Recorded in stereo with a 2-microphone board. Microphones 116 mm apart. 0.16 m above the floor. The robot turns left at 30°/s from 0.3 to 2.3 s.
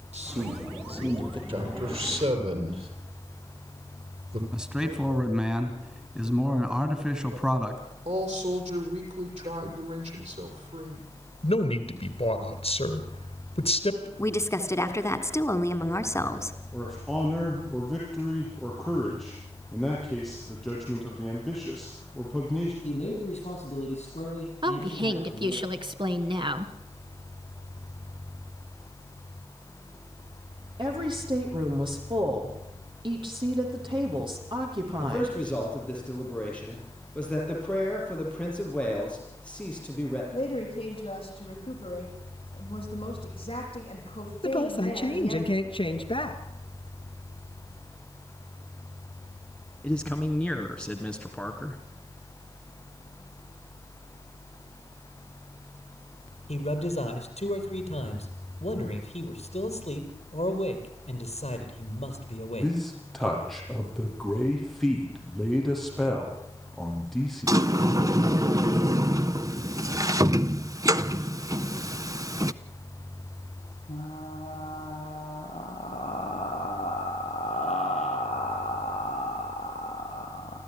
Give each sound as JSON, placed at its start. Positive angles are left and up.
{"t": 0.1, "sound": "a man speaking", "azimuth_deg": -100, "distance_m": 5.5}
{"t": 1.5, "sound": "a man speaking", "side_deg": -45, "distance_m": 5.5}
{"t": 4.5, "sound": "a man speaking", "side_deg": -5, "distance_m": 2.0}
{"t": 8.1, "sound": "a man speaking", "side_deg": -70, "distance_m": 6.5}
{"t": 11.4, "sound": "a man speaking", "side_deg": 60, "distance_m": 2.5}
{"t": 14.2, "sound": "a woman speaking", "side_deg": 25, "distance_m": 1.7}
{"t": 16.7, "sound": "a man speaking", "side_deg": 0, "distance_m": 5.0}
{"t": 22.8, "sound": "a man speaking", "side_deg": 70, "distance_m": 6.5}
{"t": 24.6, "sound": "a woman speaking", "side_deg": -45, "distance_m": 1.8}
{"t": 30.8, "sound": "a woman speaking", "side_deg": -45, "distance_m": 5.5}
{"t": 35.0, "sound": "a man speaking", "side_deg": 10, "distance_m": 5.5}
{"t": 40.3, "sound": "a woman speaking", "side_deg": 50, "distance_m": 7.5}
{"t": 44.4, "sound": "a woman speaking", "side_deg": 50, "distance_m": 2.0}
{"t": 49.8, "sound": "a man speaking", "side_deg": 10, "distance_m": 1.8}
{"t": 56.5, "sound": "a man speaking", "side_deg": 65, "distance_m": 4.5}
{"t": 62.6, "sound": "a man speaking", "side_deg": 0, "distance_m": 6.0}
{"t": 67.5, "sound": "a sliding door", "side_deg": -30, "distance_m": 0.6}
{"t": 73.9, "sound": "frying", "side_deg": 80, "distance_m": 7.0}